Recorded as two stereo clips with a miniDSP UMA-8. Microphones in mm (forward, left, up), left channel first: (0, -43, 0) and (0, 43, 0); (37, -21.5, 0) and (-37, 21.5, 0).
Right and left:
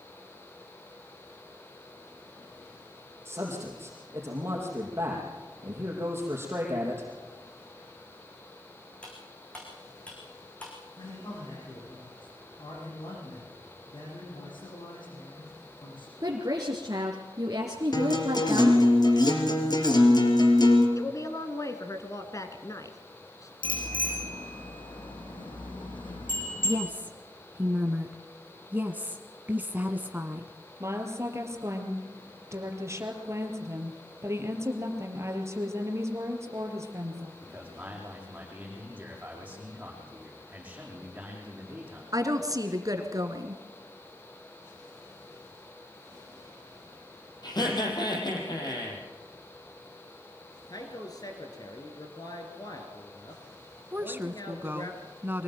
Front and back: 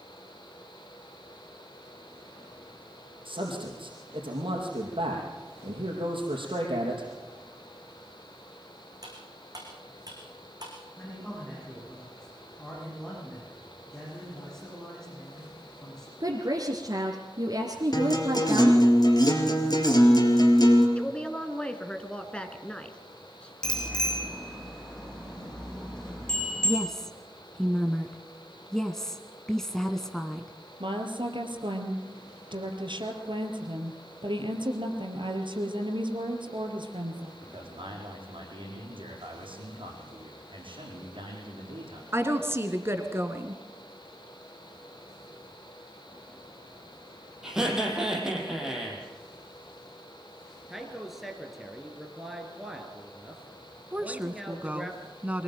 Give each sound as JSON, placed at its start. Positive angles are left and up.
{"t": 3.2, "sound": "a man speaking", "azimuth_deg": 150, "distance_m": 4.5}
{"t": 9.0, "sound": "cutlery clinking", "azimuth_deg": -165, "distance_m": 7.0}
{"t": 11.0, "sound": "a man speaking", "azimuth_deg": -115, "distance_m": 9.0}
{"t": 16.2, "sound": "a woman speaking", "azimuth_deg": 125, "distance_m": 2.5}
{"t": 17.9, "sound": "a guitar", "azimuth_deg": -60, "distance_m": 3.0}
{"t": 20.9, "sound": "a woman speaking", "azimuth_deg": -100, "distance_m": 1.8}
{"t": 23.6, "sound": "a bicycle bell", "azimuth_deg": -110, "distance_m": 5.5}
{"t": 26.6, "sound": "a woman speaking", "azimuth_deg": 50, "distance_m": 1.2}
{"t": 30.8, "sound": "a woman speaking", "azimuth_deg": 145, "distance_m": 3.5}
{"t": 37.4, "sound": "a man speaking", "azimuth_deg": 165, "distance_m": 7.0}
{"t": 42.1, "sound": "a woman speaking", "azimuth_deg": 100, "distance_m": 2.0}
{"t": 47.4, "sound": "laughter", "azimuth_deg": -125, "distance_m": 6.0}
{"t": 50.7, "sound": "a man speaking", "azimuth_deg": -120, "distance_m": 3.0}
{"t": 53.9, "sound": "a woman speaking", "azimuth_deg": 105, "distance_m": 1.1}